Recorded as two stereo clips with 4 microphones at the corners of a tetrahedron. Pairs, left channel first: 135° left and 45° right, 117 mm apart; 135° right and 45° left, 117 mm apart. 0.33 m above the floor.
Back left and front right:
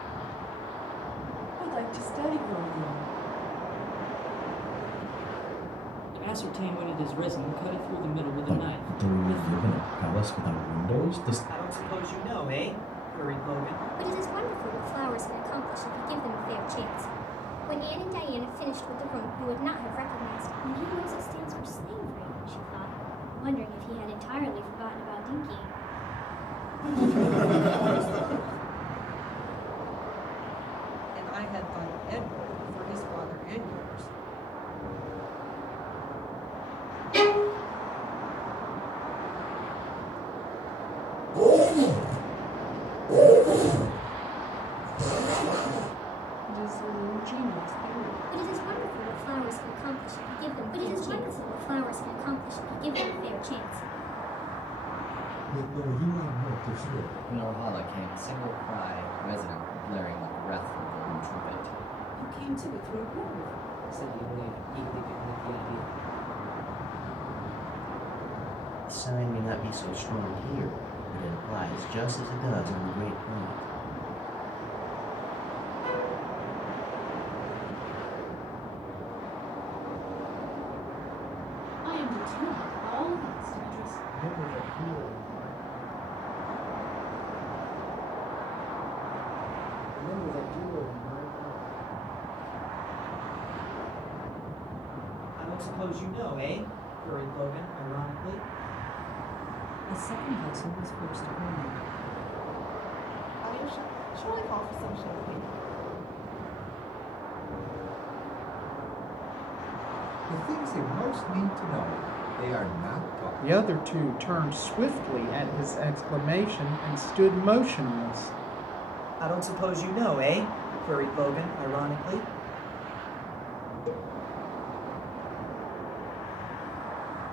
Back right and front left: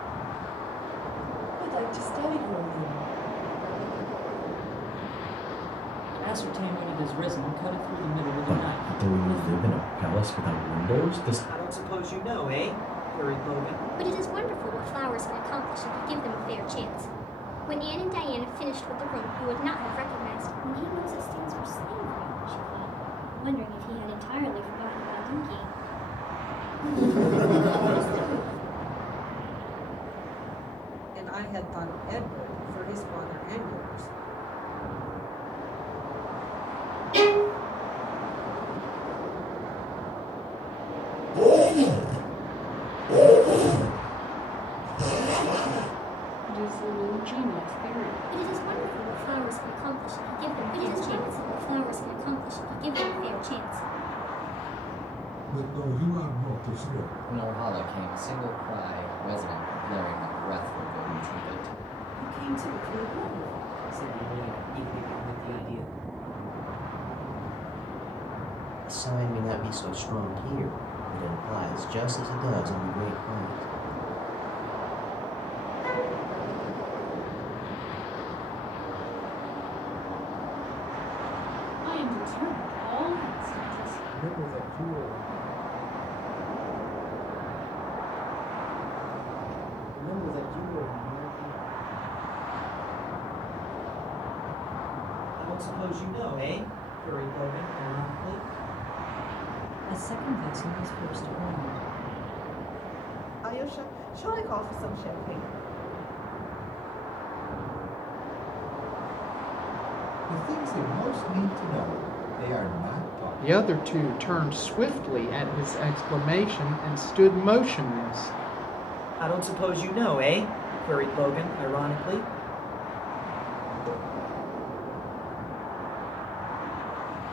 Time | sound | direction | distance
1.6 | a woman speaking | 30° left | 2 m
6.1 | a man speaking | 95° left | 2 m
8.5 | a man speaking | 110° left | 1.2 m
11.5 | a man speaking | straight behind | 1.6 m
14.0 | a woman speaking | 150° left | 1.3 m
20.6 | a woman speaking | 40° left | 3 m
26.8 | laughter | 50° left | 1.5 m
31.1 | a woman speaking | 30° left | 1.5 m
37.1 | a violin | 50° left | 3.5 m
41.3 | a zipper | 25° left | 3.5 m
46.5 | a woman speaking | 25° right | 1.1 m
48.3 | a woman speaking | 65° left | 5 m
50.7 | a woman speaking | 30° left | 3.5 m
52.9 | a violin | 165° left | 1.5 m
55.5 | a man speaking | 75° left | 3.5 m
57.3 | a man speaking | 70° left | 2 m
62.1 | a man speaking | 45° left | 5 m
68.9 | a man speaking | 65° left | 2 m
75.8 | a flute | 165° left | 1.7 m
81.8 | a woman speaking | 25° left | 3 m
84.1 | a man speaking | 15° left | 1.0 m
89.9 | a man speaking | 65° left | 3.5 m
95.4 | a man speaking | 50° left | 3.5 m
99.9 | a woman speaking | 70° left | 2.5 m
103.4 | a woman speaking | 165° left | 1.6 m
110.3 | a man speaking | 45° left | 3.5 m
113.4 | a woman speaking | 75° right | 0.8 m
119.2 | a man speaking | 75° right | 1.1 m
123.9 | a cowbell | 70° left | 1.8 m